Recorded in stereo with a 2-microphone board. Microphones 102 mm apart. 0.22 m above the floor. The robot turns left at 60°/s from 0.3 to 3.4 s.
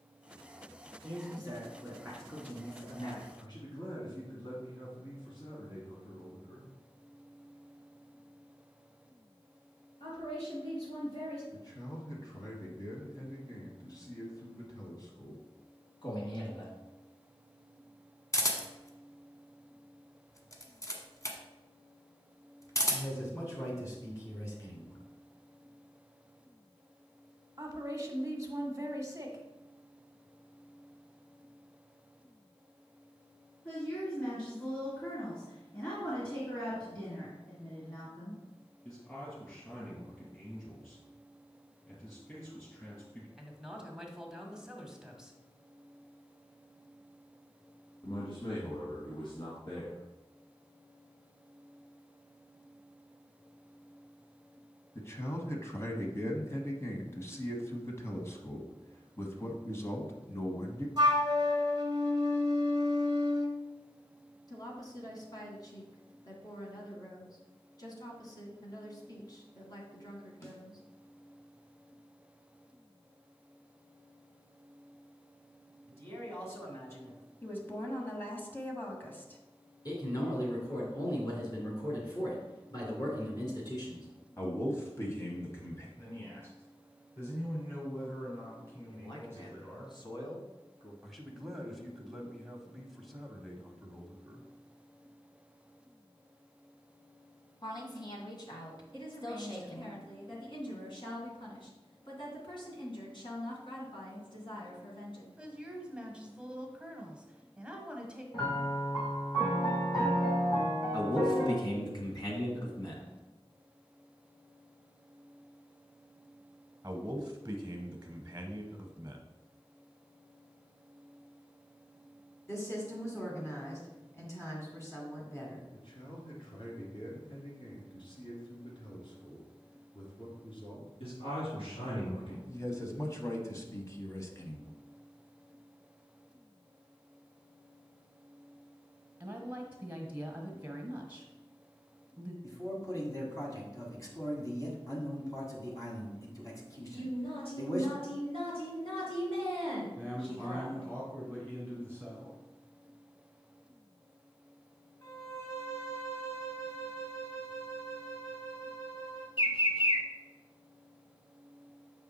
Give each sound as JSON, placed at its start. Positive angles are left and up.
{"t": 1.0, "sound": "a man speaking", "azimuth_deg": -115, "distance_m": 3.0}
{"t": 3.4, "sound": "a man speaking", "side_deg": 50, "distance_m": 2.5}
{"t": 10.0, "sound": "a woman speaking", "side_deg": 70, "distance_m": 3.5}
{"t": 11.5, "sound": "a man speaking", "side_deg": 40, "distance_m": 1.4}
{"t": 16.0, "sound": "a man speaking", "side_deg": 50, "distance_m": 2.5}
{"t": 18.3, "sound": "a camera shutter", "side_deg": 35, "distance_m": 1.2}
{"t": 22.9, "sound": "a man speaking", "side_deg": 30, "distance_m": 3.0}
{"t": 27.6, "sound": "a woman speaking", "side_deg": -30, "distance_m": 1.2}
{"t": 33.6, "sound": "a woman speaking", "side_deg": 40, "distance_m": 2.5}
{"t": 38.9, "sound": "a man speaking", "side_deg": 25, "distance_m": 3.5}
{"t": 43.4, "sound": "a man speaking", "side_deg": -5, "distance_m": 1.2}
{"t": 48.0, "sound": "a man speaking", "side_deg": 50, "distance_m": 1.9}
{"t": 55.0, "sound": "a man speaking", "side_deg": 25, "distance_m": 1.2}
{"t": 61.0, "sound": "a flute", "side_deg": -45, "distance_m": 1.0}
{"t": 64.5, "sound": "a woman speaking", "side_deg": 40, "distance_m": 1.8}
{"t": 70.4, "sound": "a snare drum", "side_deg": 25, "distance_m": 1.8}
{"t": 75.9, "sound": "a man speaking", "side_deg": 25, "distance_m": 2.0}
{"t": 77.4, "sound": "a woman speaking", "side_deg": 20, "distance_m": 1.4}
{"t": 79.8, "sound": "a man speaking", "side_deg": 40, "distance_m": 2.5}
{"t": 84.4, "sound": "a man speaking", "side_deg": 25, "distance_m": 1.1}
{"t": 86.0, "sound": "a man speaking", "side_deg": 25, "distance_m": 2.0}
{"t": 88.9, "sound": "a man speaking", "side_deg": 45, "distance_m": 1.6}
{"t": 91.0, "sound": "a man speaking", "side_deg": 0, "distance_m": 1.0}
{"t": 97.6, "sound": "a woman speaking", "side_deg": 45, "distance_m": 1.9}
{"t": 98.9, "sound": "a woman speaking", "side_deg": 55, "distance_m": 2.5}
{"t": 105.4, "sound": "a woman speaking", "side_deg": -10, "distance_m": 0.9}
{"t": 108.3, "sound": "a piano", "side_deg": 40, "distance_m": 2.5}
{"t": 110.9, "sound": "a man speaking", "side_deg": 45, "distance_m": 1.5}
{"t": 116.8, "sound": "a man speaking", "side_deg": -20, "distance_m": 1.0}
{"t": 122.5, "sound": "a woman speaking", "side_deg": 30, "distance_m": 1.8}
{"t": 125.7, "sound": "a man speaking", "side_deg": 50, "distance_m": 2.5}
{"t": 131.0, "sound": "a man speaking", "side_deg": 60, "distance_m": 4.0}
{"t": 132.5, "sound": "a man speaking", "side_deg": 30, "distance_m": 1.1}
{"t": 139.2, "sound": "a woman speaking", "side_deg": -15, "distance_m": 1.1}
{"t": 142.4, "sound": "a man speaking", "side_deg": 35, "distance_m": 2.0}
{"t": 146.9, "sound": "a woman speaking", "side_deg": 65, "distance_m": 4.0}
{"t": 150.0, "sound": "a man speaking", "side_deg": 15, "distance_m": 1.8}
{"t": 155.0, "sound": "a violin", "side_deg": 35, "distance_m": 2.0}
{"t": 159.4, "sound": "a bird", "side_deg": 60, "distance_m": 1.1}